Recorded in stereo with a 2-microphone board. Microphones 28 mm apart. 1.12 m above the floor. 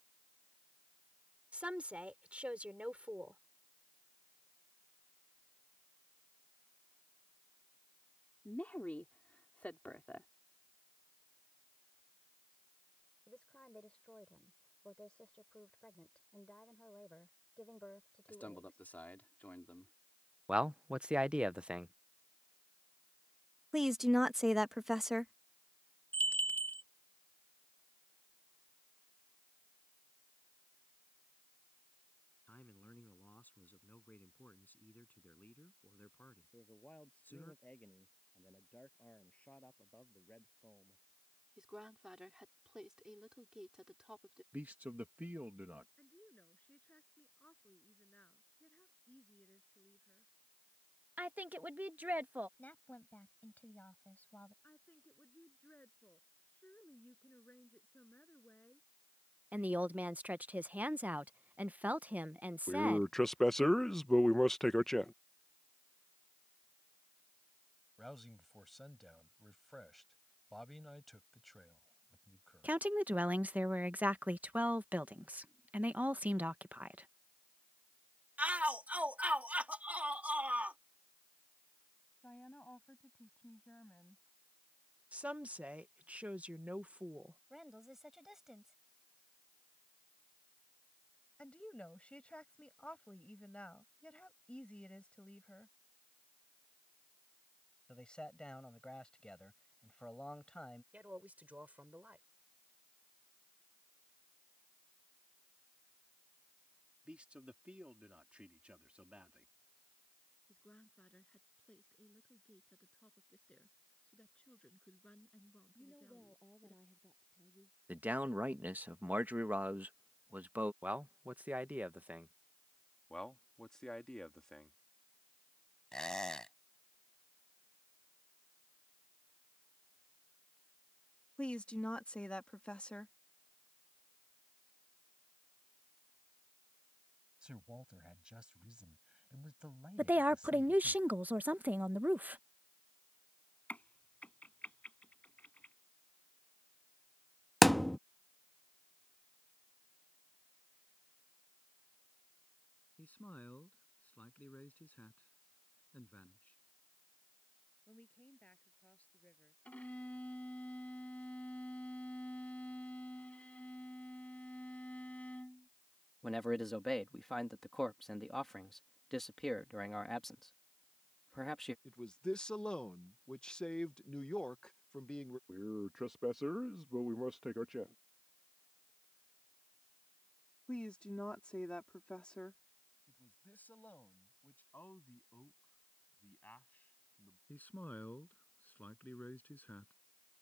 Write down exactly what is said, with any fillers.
Some say it shows you're no fool. Mary, said Bertha. For this crime they destroyed him. Lothair's sister proved pregnant and died in her labor, giving birth to two. I stumbled up the side, joined them. Well, what's the idea of the thing? Please do not say that, Professor. Time in learning the loss was of no great importance either to their leader or their party. There was a wild scream of agony, and then a dark arm shot up above the red foam. His grandfather had placed a little gate at the top of the beasts of the field do not. And do you know, she attracts me awfully even now, yet how easy it is to leave her. I think it would be dreadful. Nap went back into the office while the I think it would be dreadful. Surely you can arrange it some other way. And the old man stretched his hands out and felt him and said, We're trespassers, but we must take our chance. Rousing before sundown, refreshed, Bobby and I took the trail with New Curve. Counting the dwellings, there were exactly twelve buildings, and they all seemed occupied. Ow! Ow! Ow! Ow! Ow! Ow! Diana offered to teach me German. Some say it shows you're no fool. Randall's is such a distance. And do you know, she attracts me awfully even now, yet how easy it is to leave her. So they sat down on the grass together, and for a long time, he had always to draw from the life. Beasts of the field do not treat each other so badly. His grandfather had placed a little gate at the top of the stair, so that children could run and romp in the gallery. You know well all that I have got to tell you. The downrightness of Marjorie Rouse was both... Well, what's the idea of the thing? Well, what's the idea of the thing? Please do not say that, Professor. Sir Walter had just risen and was delighted. But they are putting new shingles or something on the roof. He smiled, slightly raised his hat, and vanished. When we came back across the river... Whenever it is obeyed, we find that the corpse and the offerings disappear during our absence. Perhaps you... It was this alone which saved New York from being... We're trespassers, but we must take our chance. Please do not say that, Professor. It was this alone which... Oh, the oak, the ash, and the... He smiled, slightly raised his hat,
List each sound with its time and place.
1.5 s a woman speaking: 45° right (ahead or behind)
8.4 s a woman speaking: 60° left (ahead or behind)
13.3 s a woman speaking: 35° left (ahead or behind)
18.3 s a man speaking: 70° left (ahead or behind)
20.5 s a man speaking: 35° right (ahead or behind)
23.7 s a woman speaking: 15° right (ahead or behind)
26.1 s a bell: 75° left (ahead or behind)
32.5 s a man speaking: 90° left
36.5 s a man speaking: 50° left (ahead or behind)
41.6 s a woman speaking: 25° right (ahead or behind)
44.5 s a man speaking: 75° right (ahead or behind)
46.0 s a woman speaking: 65° left (ahead or behind)
51.2 s a woman speaking: 70° right (ahead or behind)
52.6 s a woman speaking: 65° left (ahead or behind)
54.6 s a woman speaking: 75° left (ahead or behind)
59.5 s a woman speaking: 60° right (ahead or behind)
62.7 s a man speaking: 15° left (ahead or behind)
68.0 s a man speaking: 5° left (ahead or behind)
72.6 s a woman speaking: 60° right (ahead or behind)
78.4 s a shout: 60° right (ahead or behind)
82.2 s a woman speaking: 55° left (ahead or behind)
85.1 s a woman speaking: 50° right (ahead or behind)
87.5 s a woman speaking: 15° right (ahead or behind)
91.4 s a woman speaking: 40° left (ahead or behind)
97.9 s a man speaking: 30° left (ahead or behind)
100.9 s a man speaking: 65° right (ahead or behind)
107.0 s a man speaking: 45° right (ahead or behind)
110.5 s a woman speaking: 40° left (ahead or behind)
115.8 s a woman speaking: 40° left (ahead or behind)
117.9 s a man speaking: 75° right (ahead or behind)
120.8 s a man speaking: 60° right (ahead or behind)
123.1 s a man speaking: 20° left (ahead or behind)
125.9 s a squeak: 20° left (ahead or behind)
131.4 s a woman speaking: 40° left (ahead or behind)
137.4 s a man speaking: 30° right (ahead or behind)
140.0 s a woman speaking: 70° right (ahead or behind)
143.7 s a crack: 55° left (ahead or behind)
147.6 s a thud: centre (ahead or behind)
153.0 s a man speaking: 60° left (ahead or behind)
157.9 s a woman speaking: 60° left (ahead or behind)
159.7 s a violin: 50° left (ahead or behind)
166.2 s a man speaking: 10° left (ahead or behind)
171.8 s a man speaking: 30° left (ahead or behind)
175.5 s a man speaking: 15° right (ahead or behind)
180.7 s a woman speaking: 40° left (ahead or behind)
183.1 s a man speaking: 70° left (ahead or behind)
184.7 s a man speaking: 80° left
187.5 s a man speaking: 70° left (ahead or behind)